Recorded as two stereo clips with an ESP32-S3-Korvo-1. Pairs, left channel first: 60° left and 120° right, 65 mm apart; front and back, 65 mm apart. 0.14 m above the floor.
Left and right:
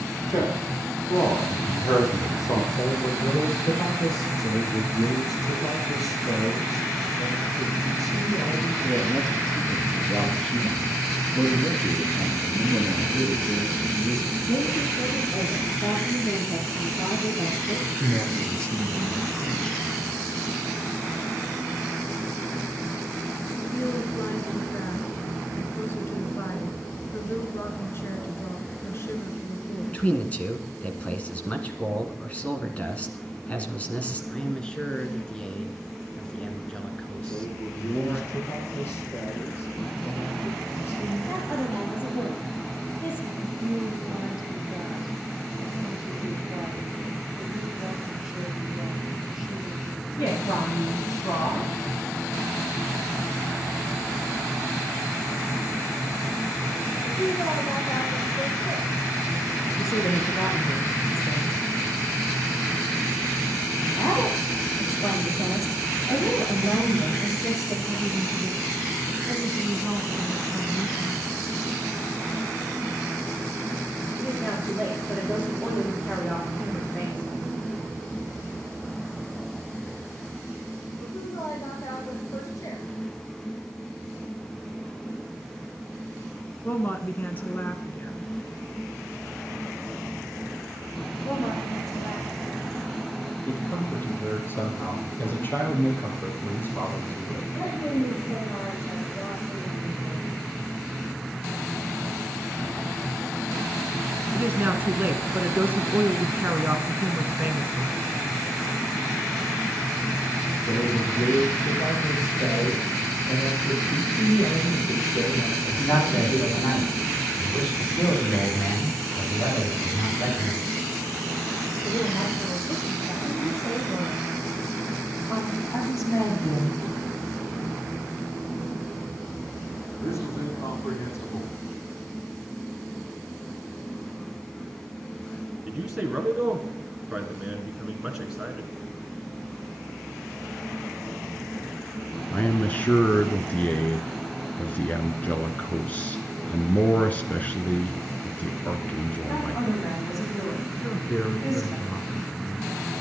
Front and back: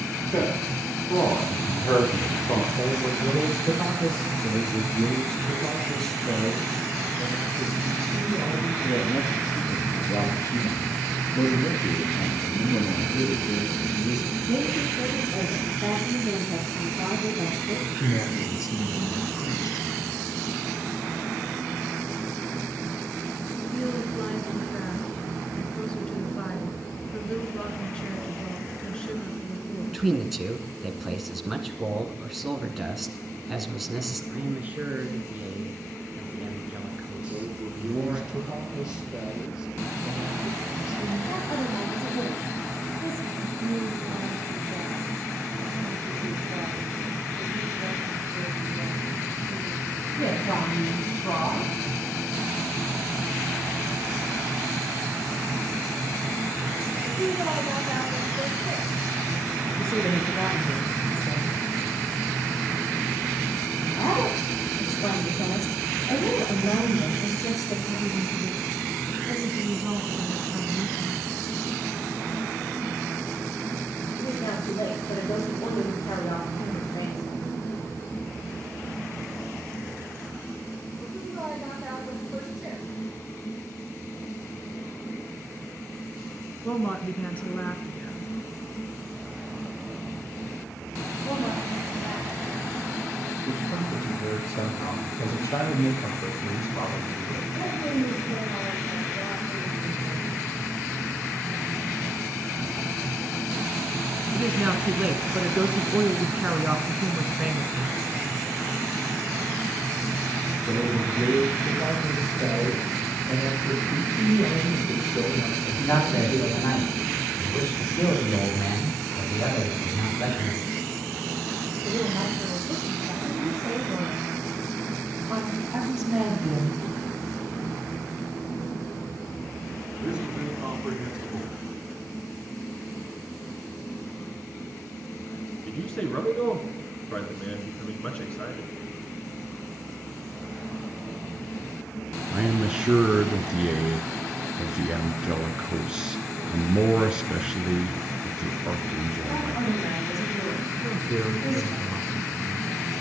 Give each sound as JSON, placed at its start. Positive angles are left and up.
{"t": 0.3, "sound": "a man speaking", "azimuth_deg": 35, "distance_m": 4.5}
{"t": 2.7, "sound": "a man speaking", "azimuth_deg": 70, "distance_m": 7.5}
{"t": 4.4, "sound": "a man speaking", "azimuth_deg": 80, "distance_m": 4.0}
{"t": 8.8, "sound": "a man speaking", "azimuth_deg": -20, "distance_m": 3.5}
{"t": 14.5, "sound": "a woman speaking", "azimuth_deg": 80, "distance_m": 3.0}
{"t": 18.0, "sound": "a man speaking", "azimuth_deg": -15, "distance_m": 3.5}
{"t": 23.6, "sound": "a woman speaking", "azimuth_deg": 65, "distance_m": 2.0}
{"t": 29.9, "sound": "a man speaking", "azimuth_deg": 95, "distance_m": 1.6}
{"t": 34.3, "sound": "a man speaking", "azimuth_deg": 130, "distance_m": 1.8}
{"t": 37.2, "sound": "a man speaking", "azimuth_deg": 105, "distance_m": 3.5}
{"t": 41.3, "sound": "a woman speaking", "azimuth_deg": 5, "distance_m": 4.0}
{"t": 43.4, "sound": "a woman speaking", "azimuth_deg": 160, "distance_m": 3.0}
{"t": 50.2, "sound": "a woman speaking", "azimuth_deg": 55, "distance_m": 9.0}
{"t": 57.0, "sound": "a woman speaking", "azimuth_deg": 95, "distance_m": 5.0}
{"t": 59.8, "sound": "a woman speaking", "azimuth_deg": 70, "distance_m": 2.0}
{"t": 63.8, "sound": "a woman speaking", "azimuth_deg": 20, "distance_m": 7.5}
{"t": 67.9, "sound": "a woman speaking", "azimuth_deg": 140, "distance_m": 1.5}
{"t": 74.2, "sound": "a woman speaking", "azimuth_deg": -10, "distance_m": 6.5}
{"t": 81.0, "sound": "a woman speaking", "azimuth_deg": 90, "distance_m": 8.5}
{"t": 86.6, "sound": "a woman speaking", "azimuth_deg": 40, "distance_m": 1.2}
{"t": 91.2, "sound": "a woman speaking", "azimuth_deg": 40, "distance_m": 5.5}
{"t": 93.5, "sound": "a man speaking", "azimuth_deg": 5, "distance_m": 4.0}
{"t": 97.5, "sound": "a woman speaking", "azimuth_deg": 10, "distance_m": 6.0}
{"t": 104.3, "sound": "a woman speaking", "azimuth_deg": -130, "distance_m": 1.4}
{"t": 110.6, "sound": "a man speaking", "azimuth_deg": 75, "distance_m": 5.5}
{"t": 115.7, "sound": "a man speaking", "azimuth_deg": 35, "distance_m": 9.5}
{"t": 121.8, "sound": "a woman speaking", "azimuth_deg": 105, "distance_m": 3.0}
{"t": 125.3, "sound": "a woman speaking", "azimuth_deg": 100, "distance_m": 3.0}
{"t": 130.0, "sound": "a man speaking", "azimuth_deg": 100, "distance_m": 8.5}
{"t": 135.7, "sound": "a man speaking", "azimuth_deg": -50, "distance_m": 1.8}
{"t": 142.3, "sound": "a man speaking", "azimuth_deg": 110, "distance_m": 1.6}
{"t": 149.3, "sound": "a woman speaking", "azimuth_deg": 30, "distance_m": 8.5}
{"t": 150.8, "sound": "a man speaking", "azimuth_deg": 100, "distance_m": 1.5}